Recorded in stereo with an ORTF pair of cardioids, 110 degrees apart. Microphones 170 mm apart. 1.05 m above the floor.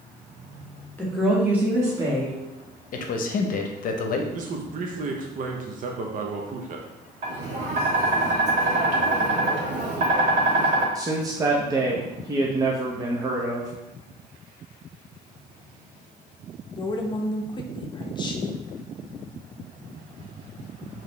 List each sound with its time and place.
1.0 s a woman speaking: 10° left, 1.1 m; by 2.4 s 30° right, 1.7 m
2.9 s a man speaking: 55° left, 0.8 m
4.3 s a man speaking: 50° right, 0.7 m
7.2 s tapping: 40° right, 1.3 m
10.9 s a man speaking: 20° right, 0.6 m
16.8 s a woman speaking: 25° left, 0.8 m